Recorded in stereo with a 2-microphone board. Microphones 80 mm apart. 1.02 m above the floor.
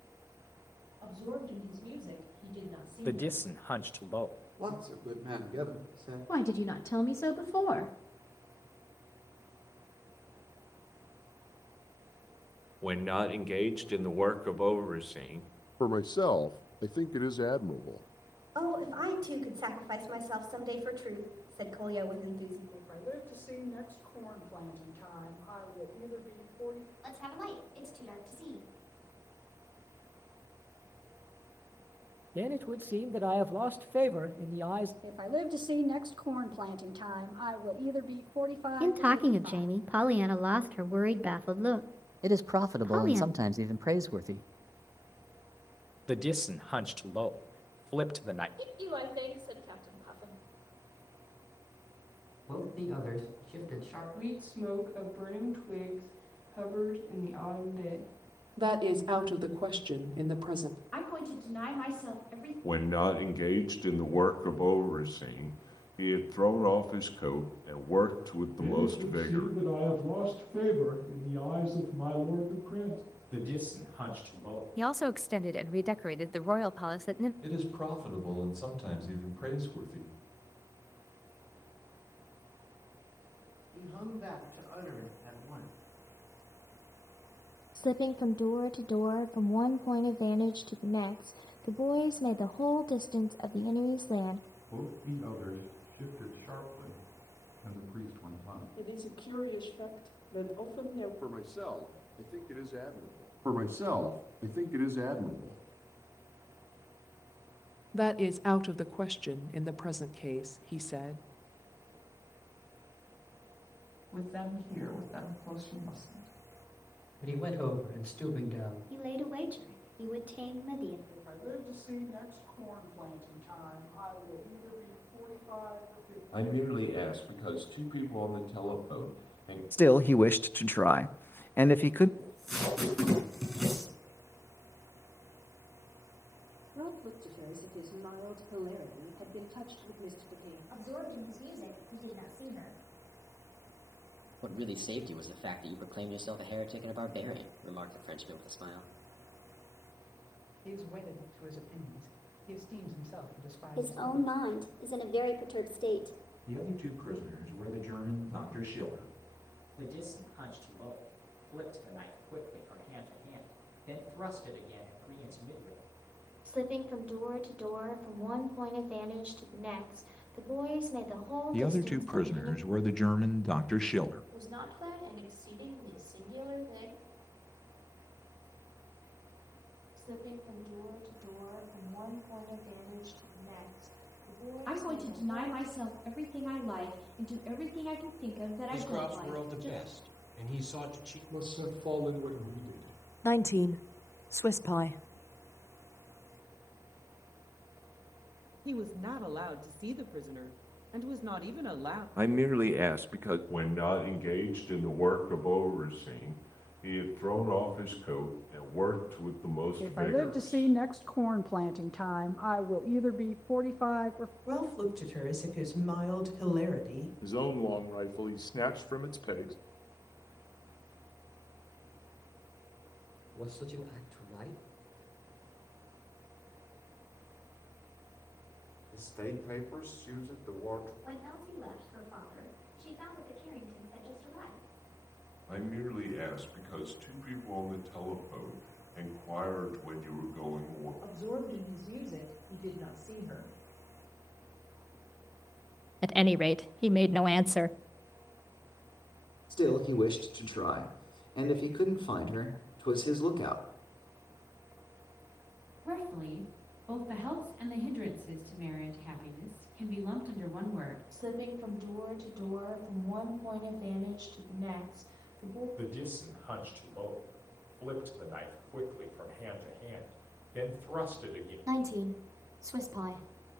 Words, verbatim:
Absorbed in his music, he did not see the Dissen hunched low. Lots of good men together, say. Why did you not tell me so before? When not engaged in the work of overseeing. For myself, I think it is admirable. Oh, if I too could sacrifice myself someday for truth, said Kolya with enthusiasm. If I live to see next corn planting time, I will either be forty... Let's have a light. It's too dark to see. Then it would seem that I have lost favor in the eyes... If I live to see next corn planting time, I will either be forty-five... In talking of Jamie, Pollyanna lost her worried, baffled look. It is profitable Pollyanna. And sometimes even praiseworthy. The Dissen hunched low, flipped the knife. You, I think, said Captain Puffin. Both the others shifted sharply. Sweet smoke of burning twigs hovered in the autumn day. That is out of the question in the present. I'm going to deny myself everything. When not engaged in the work of overseeing, he had thrown off his coat and worked with the and most vigor. That I have lost favor in the eyes of my lord the prince. The Dissen hunched low. He also extended and redecorated the royal palace at Nim. It is profitable and sometimes even praiseworthy. He hung back to utter it at once. Slipping from door to door, from one point of vantage to the next, the boys made the whole distance of the enemy's land. Both the others shifted sharply, and the priest went on. It is a curious fact that often there... For myself, I think it is admirable. For myself, I think it is admirable. That is out of the question in the present case, he said. With them here, with them closely listened. But he went over and stooping down. He laid a wager. He would tame Medea. If I live to see next corn planting time, I will either be forty-five or fifty. I merely asked because two people on the telephone. And still, he wished to try, and if he could. Ralph looked at her as if his mild hilarity had been touched with mystification. Absorbed in his music, he did not see her. What really saved you was the fact that you proclaimed yourself a heretic and a barbarian, remarked the Frenchman with a smile. He is wedded to his opinions. He esteems himself and despises his own mind is in a very perturbed state. The other two prisoners were the German Doctor Schiller. The Dissen hunched low, flipped the knife quickly from hand to hand, then thrust it again at Brienne's midriff. Slipping from door to door, from one point of vantage to the next, the boys made the whole The other two prisoners were the German Doctor Schiller. Was not clad in exceedingly singular wig. Slipping from door to door, from one point of vantage to the next, the boys I'm going to deny myself everything I like and do everything I can think of that I don't like. His crops were of the best, and he sought to cheat. Must have fallen what we did. Nineteen. Swiss pie. He was not allowed to see the prisoner, and was not even allowed... I merely asked because when not engaged in the work of overseeing, he had thrown off his coat and worked with the most vigor. If I live to see next corn planting time, I will either be forty-five or... Ralph looked at her as if his mild hilarity... His own long rifle he snatched from its pegs. Was such an act right? State papers, Susan, the war... When Elsie left her father, she found that the Carringtons had just arrived. I merely asked because two people on the telephone inquired when you were going away. Absorbed in his music, he did not see her. At any rate, he made no answer. Still, he wished to try, and if he couldn't find her, 'twas his lookout. Personally, both the helps and the hindrances to marriage happiness can be lumped under one word. Slipping from door to door, from one point of vantage to the next. The Dissen hunched low, flipped the knife quickly from hand to hand, then thrust it again. Nineteen. Swiss pie.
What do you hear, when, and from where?
1.0 s a woman speaking: 55° right (ahead or behind), 6 m; by 3.4 s 75° right (ahead or behind), 4.5 m
3.0 s a man speaking: 25° left (ahead or behind), 0.9 m
4.6 s a man speaking: 85° right, 2.5 m
6.3 s a woman speaking: 35° left (ahead or behind), 1.4 m
12.8 s a man speaking: centre (ahead or behind), 1.3 m
15.8 s a man speaking: 60° left (ahead or behind), 0.5 m
18.6 s a woman speaking: 60° right (ahead or behind), 4 m
22.7 s a woman speaking: 20° left (ahead or behind), 4.5 m
27.0 s a woman speaking: 5° right (ahead or behind), 9.5 m
32.4 s a man speaking: 25° right (ahead or behind), 1.0 m
35.0 s a woman speaking: 70° right (ahead or behind), 1.5 m
38.8 s a woman speaking: 20° right (ahead or behind), 0.9 m
42.2 s a man speaking: 40° right (ahead or behind), 0.6 m
46.1 s a man speaking: 5° right (ahead or behind), 0.8 m
48.6 s a woman speaking: 65° right (ahead or behind), 4 m
52.5 s a man speaking: centre (ahead or behind), 7.5 m
54.1 s a woman speaking: 15° right (ahead or behind), 8 m
58.6 s a woman speaking: 75° right (ahead or behind), 2.0 m
60.9 s a woman speaking: 10° left (ahead or behind), 4.5 m
62.6 s a man speaking: 55° left (ahead or behind), 1.5 m
68.6 s a man speaking: 15° right (ahead or behind), 9 m
73.3 s a man speaking: 20° right (ahead or behind), 9 m
74.8 s a woman speaking: centre (ahead or behind), 0.5 m
77.4 s a man speaking: 5° right (ahead or behind), 6 m
83.7 s a man speaking: 20° right (ahead or behind), 6.5 m
87.8 s a woman speaking: 60° left (ahead or behind), 0.6 m
94.7 s a man speaking: 20° right (ahead or behind), 7.5 m
98.8 s a woman speaking: 75° left (ahead or behind), 3 m
101.2 s a man speaking: centre (ahead or behind), 2.5 m
103.5 s a man speaking: 30° right (ahead or behind), 1.8 m
107.9 s a woman speaking: centre (ahead or behind), 0.8 m
114.1 s a woman speaking: 10° right (ahead or behind), 8 m
117.2 s a man speaking: 10° left (ahead or behind), 5.5 m
118.9 s a woman speaking: 20° right (ahead or behind), 3 m
121.1 s a woman speaking: 25° right (ahead or behind), 7.5 m
126.3 s a man speaking: 80° left, 2.5 m
129.7 s a man speaking: 25° left (ahead or behind), 0.7 m
132.2 s tape being pulled: centre (ahead or behind), 9 m
136.8 s a woman speaking: 60° right (ahead or behind), 2.5 m
140.7 s a woman speaking: 35° right (ahead or behind), 6.5 m
144.4 s a man speaking: 75° right (ahead or behind), 1.9 m
150.6 s a man speaking: 15° right (ahead or behind), 5 m
153.8 s a woman speaking: 75° left (ahead or behind), 3 m
156.5 s a man speaking: 30° right (ahead or behind), 9 m
159.8 s a man speaking: 35° right (ahead or behind), 9 m
166.4 s a woman speaking: 15° right (ahead or behind), 4 m
171.5 s a man speaking: 5° left (ahead or behind), 0.8 m
174.3 s a woman speaking: 60° right (ahead or behind), 4.5 m
180.0 s a woman speaking: 50° right (ahead or behind), 6 m
184.7 s a woman speaking: 5° right (ahead or behind), 2.5 m
188.7 s a man speaking: 10° right (ahead or behind), 4 m
191.3 s a man speaking: 85° right, 3 m
193.2 s a woman speaking: 30° left (ahead or behind), 0.6 m
198.7 s a woman speaking: 55° right (ahead or behind), 1.7 m
202.2 s a man speaking: 30° right (ahead or behind), 1.0 m
203.5 s a man speaking: 25° left (ahead or behind), 3 m
209.8 s a woman speaking: 5° left (ahead or behind), 0.8 m
214.5 s a woman speaking: 5° right (ahead or behind), 5 m
217.2 s a man speaking: 60° left (ahead or behind), 1.5 m
223.3 s a man speaking: 10° left (ahead or behind), 3.5 m
228.9 s a man speaking: 25° left (ahead or behind), 4 m
231.0 s a woman speaking: centre (ahead or behind), 8.5 m
235.5 s a man speaking: 5° right (ahead or behind), 6.5 m
241.0 s a woman speaking: 15° left (ahead or behind), 4 m
246.0 s a woman speaking: centre (ahead or behind), 0.5 m
249.5 s a man speaking: 80° left, 3.5 m
255.8 s a woman speaking: 20° right (ahead or behind), 7.5 m
261.1 s a woman speaking: 50° right (ahead or behind), 6.5 m
265.8 s a man speaking: 25° right (ahead or behind), 6 m
271.7 s a woman speaking: 40° right (ahead or behind), 2.5 m